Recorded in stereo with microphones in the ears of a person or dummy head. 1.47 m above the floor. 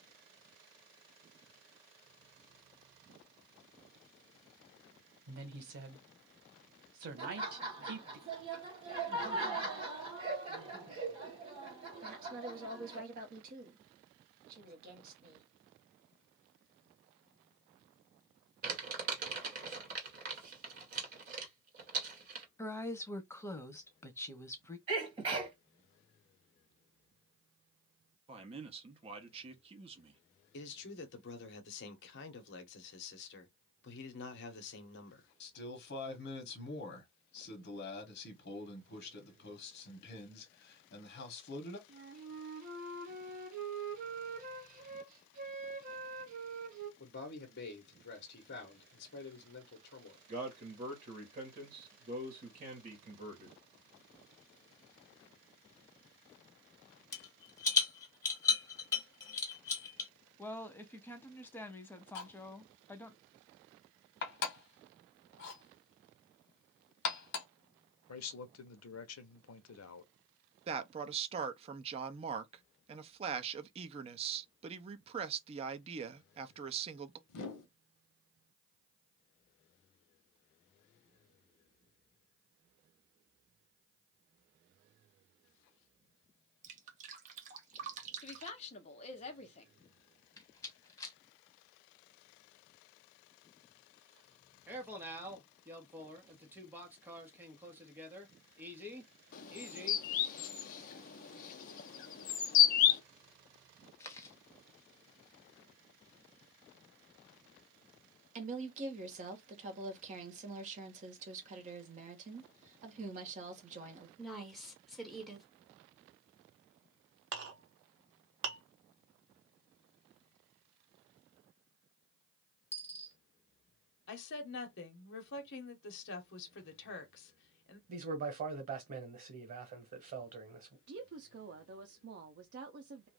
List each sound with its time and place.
5.3 s a woman speaking: 55° right (ahead or behind), 0.9 m
7.2 s laughter: 30° right (ahead or behind), 1.0 m
12.0 s a woman speaking: 50° right (ahead or behind), 1.3 m
18.6 s crumpling: 45° right (ahead or behind), 1.7 m
22.6 s a woman speaking: 15° left (ahead or behind), 0.5 m
24.9 s a sneeze: 30° right (ahead or behind), 1.6 m
28.3 s a man speaking: 30° right (ahead or behind), 0.8 m
30.5 s a man speaking: 65° left (ahead or behind), 1.0 m
35.4 s a man speaking: 55° left (ahead or behind), 1.2 m
41.9 s a flute: 40° right (ahead or behind), 1.0 m
47.0 s a man speaking: 60° left (ahead or behind), 1.0 m
50.3 s a man speaking: 45° right (ahead or behind), 1.2 m
57.1 s a rattle: 20° left (ahead or behind), 1.9 m
60.4 s a woman speaking: 10° left (ahead or behind), 0.6 m
62.1 s cutlery clinking: 60° left (ahead or behind), 1.2 m
68.1 s a man speaking: 75° left (ahead or behind), 0.7 m
70.7 s a man speaking: 30° right (ahead or behind), 0.5 m
77.3 s a whoosh: 70° left (ahead or behind), 0.8 m
86.6 s dripping: 40° right (ahead or behind), 0.7 m
88.2 s a woman speaking: 40° left (ahead or behind), 1.0 m
90.4 s a rattle: 20° left (ahead or behind), 1.2 m
94.7 s a man speaking: 10° right (ahead or behind), 1.2 m
99.3 s a bird: 50° left (ahead or behind), 0.5 m
104.0 s chewing: 15° left (ahead or behind), 0.8 m
108.3 s a woman speaking: 35° right (ahead or behind), 1.2 m
114.2 s a woman speaking: centre (ahead or behind), 1.5 m
117.3 s a clink: 60° right (ahead or behind), 0.7 m
122.7 s a dropped coin: 10° left (ahead or behind), 1.6 m
124.1 s a woman speaking: 65° left (ahead or behind), 1.0 m
127.9 s a man speaking: 45° right (ahead or behind), 0.8 m
130.9 s a woman speaking: 55° right (ahead or behind), 0.6 m